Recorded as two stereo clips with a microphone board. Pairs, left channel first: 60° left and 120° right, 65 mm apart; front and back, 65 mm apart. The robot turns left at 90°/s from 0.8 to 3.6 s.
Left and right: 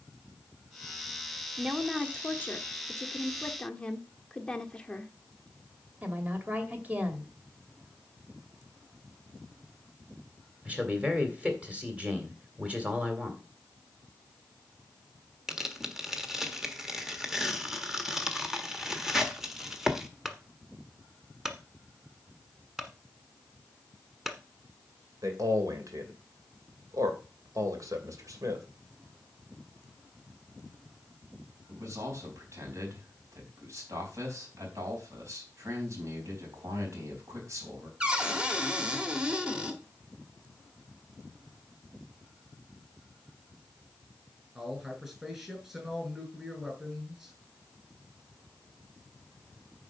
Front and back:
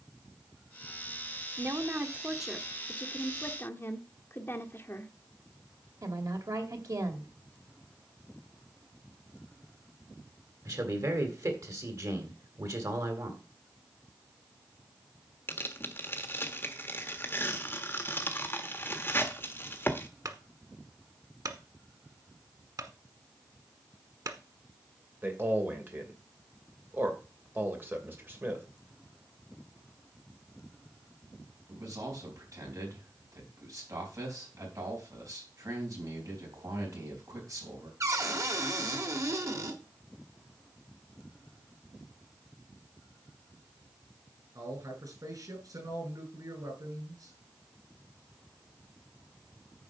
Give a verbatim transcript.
No amount of torture that you could inflict on him could benefit her. Am I not right again? I shall be very fit to see Jane, which is all I want. They all went in. Or all except Mister Smith. It was also pretended that Gustavus Adolphus transmuted a quantity of quicksilver all hyperspaceships and all nuclear weapons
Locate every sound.
1.6 s a woman speaking: 175° left, 1.1 m; by 5.1 s 10° right, 1.1 m
6.0 s a woman speaking: straight behind, 2.0 m
10.7 s a man speaking: 175° left, 2.5 m
15.5 s tearing paper: 40° right, 1.3 m
20.2 s a clunk: 155° left, 1.2 m
25.2 s a man speaking: 130° right, 2.5 m
31.7 s a man speaking: 155° right, 4.5 m
38.0 s a cupboard door: 170° left, 1.4 m
44.5 s a man speaking: 160° left, 5.5 m